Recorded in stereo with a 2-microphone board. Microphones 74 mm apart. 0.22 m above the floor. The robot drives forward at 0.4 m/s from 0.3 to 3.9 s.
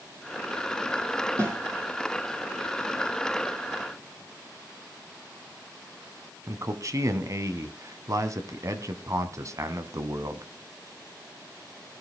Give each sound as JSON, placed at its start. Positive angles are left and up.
{"t": 1.4, "sound": "a snare drum", "side_deg": -40, "distance_m": 7.5}
{"t": 6.5, "sound": "a man speaking", "side_deg": -45, "distance_m": 1.7}